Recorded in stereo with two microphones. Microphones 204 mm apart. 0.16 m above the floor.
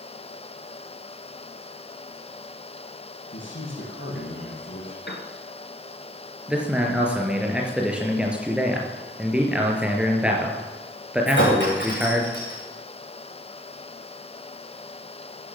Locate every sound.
3.3 s a man speaking: 70° left (ahead or behind), 9.5 m
5.1 s a piano: 60° left (ahead or behind), 3 m
6.5 s a man speaking: 5° right (ahead or behind), 3.5 m
11.3 s a clink: 65° left (ahead or behind), 7 m